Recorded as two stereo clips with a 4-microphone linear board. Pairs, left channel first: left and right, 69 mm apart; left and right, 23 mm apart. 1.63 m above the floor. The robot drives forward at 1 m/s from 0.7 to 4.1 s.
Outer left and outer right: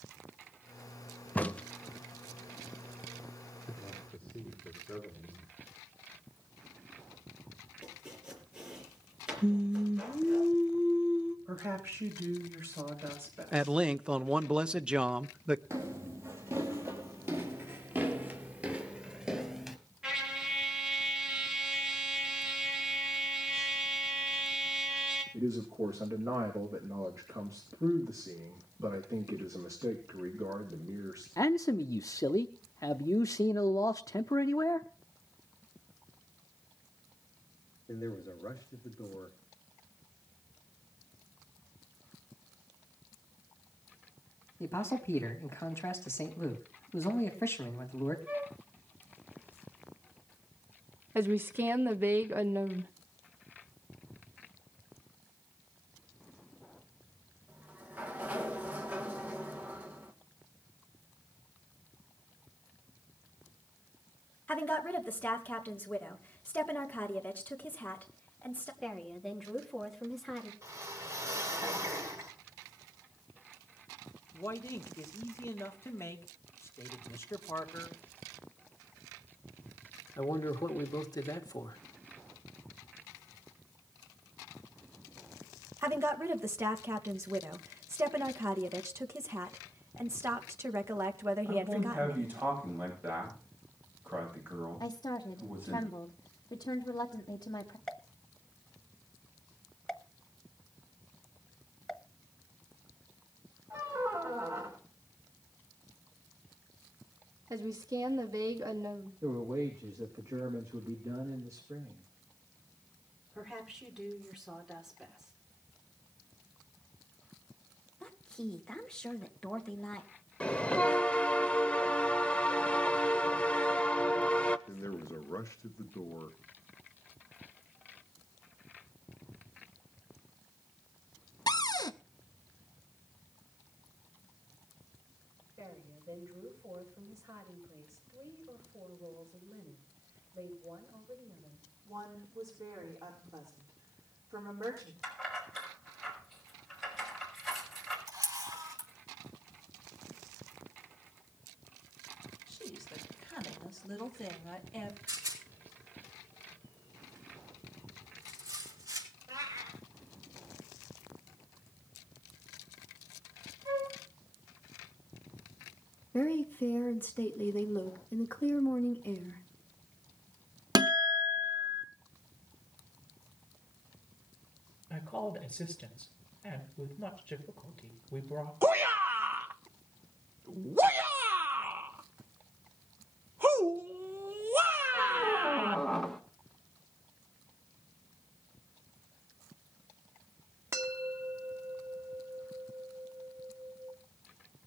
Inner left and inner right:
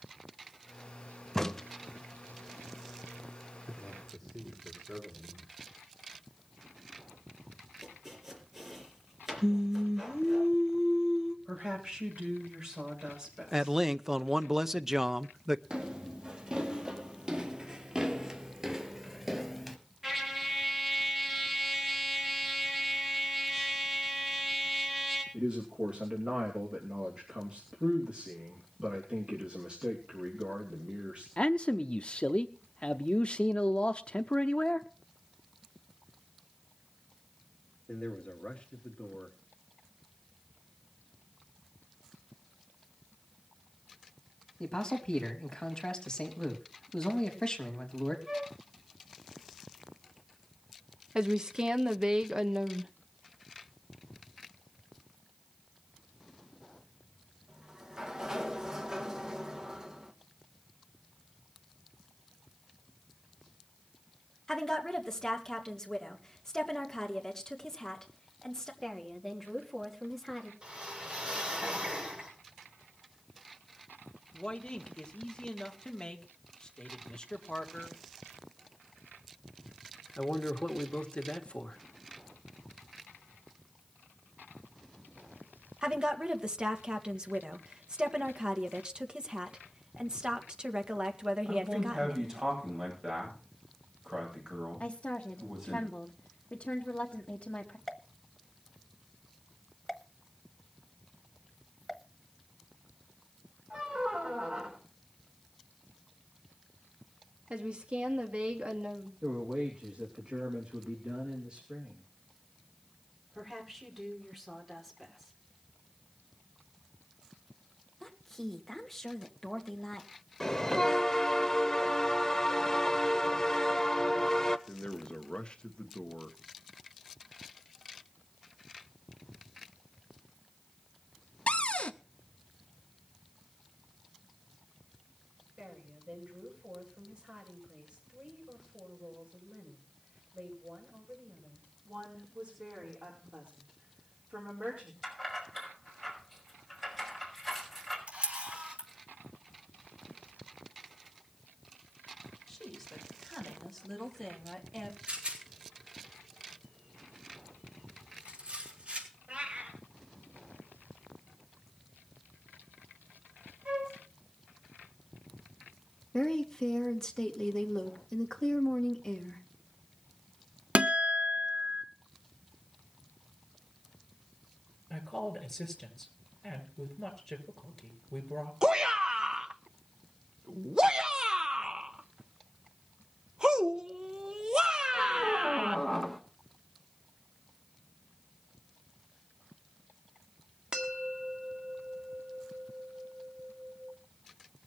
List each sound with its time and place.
1.4 s a crack: 20° left (ahead or behind), 0.6 m
3.7 s a man speaking: 20° left (ahead or behind), 4.5 m
7.8 s chopping: 15° right (ahead or behind), 4 m
9.4 s singing: 25° right (ahead or behind), 2 m
11.4 s a woman speaking: 35° right (ahead or behind), 7.5 m
13.5 s a man speaking: 15° right (ahead or behind), 0.5 m
15.7 s footsteps: 45° right (ahead or behind), 3 m; by 19.8 s 5° right (ahead or behind), 1.7 m
20.0 s a trumpet: 10° right (ahead or behind), 3 m
25.3 s a man speaking: 50° right (ahead or behind), 3 m
31.4 s a man speaking: 50° left (ahead or behind), 0.6 m
37.9 s a man speaking: 60° left (ahead or behind), 1.8 m
44.6 s a man speaking: 40° left (ahead or behind), 2.5 m
48.3 s a flute: 25° right (ahead or behind), 1.2 m
51.1 s a woman speaking: 30° right (ahead or behind), 1.0 m
57.5 s a sliding door: 25° right (ahead or behind), 1.4 m
64.5 s a woman speaking: 25° left (ahead or behind), 3 m
68.8 s a woman speaking: 5° left (ahead or behind), 3 m
70.6 s a whoosh: 45° right (ahead or behind), 6 m
74.3 s a man speaking: 45° left (ahead or behind), 2 m
80.2 s a man speaking: 65° left (ahead or behind), 1.8 m
85.8 s a woman speaking: 40° right (ahead or behind), 1.7 m
91.5 s a man speaking: 25° right (ahead or behind), 9.5 m
94.8 s a woman speaking: 75° left (ahead or behind), 1.4 m
97.9 s a pop: 10° left (ahead or behind), 1.0 m
103.7 s a squeak: 45° right (ahead or behind), 3.5 m
107.5 s a woman speaking: 60° right (ahead or behind), 2.5 m
109.2 s a man speaking: 50° right (ahead or behind), 3 m
113.3 s a woman speaking: 10° right (ahead or behind), 5.5 m
118.0 s a woman speaking: 10° left (ahead or behind), 2.5 m
120.4 s a bell: 20° left (ahead or behind), 0.7 m
124.7 s a man speaking: 50° left (ahead or behind), 1.5 m
131.5 s a cupboard door: 70° left (ahead or behind), 0.5 m
135.6 s a woman speaking: 50° right (ahead or behind), 7 m
141.9 s a woman speaking: 55° right (ahead or behind), 5 m
145.0 s keys jangling: centre (ahead or behind), 6 m
148.1 s a camera shutter: 65° right (ahead or behind), 3.5 m
152.5 s a woman speaking: 5° left (ahead or behind), 4 m
155.1 s a rattle: 65° right (ahead or behind), 5 m
159.3 s a cat meowing: 60° right (ahead or behind), 3 m
163.7 s a flute: 60° right (ahead or behind), 3 m
166.1 s a woman speaking: 30° left (ahead or behind), 2.5 m
170.8 s a guitar: 75° right (ahead or behind), 0.8 m
174.9 s a woman speaking: 15° left (ahead or behind), 6 m
178.6 s a shout: 30° right (ahead or behind), 1.0 m
184.9 s a squeak: 10° left (ahead or behind), 1.2 m
190.7 s a bell: 40° right (ahead or behind), 1.5 m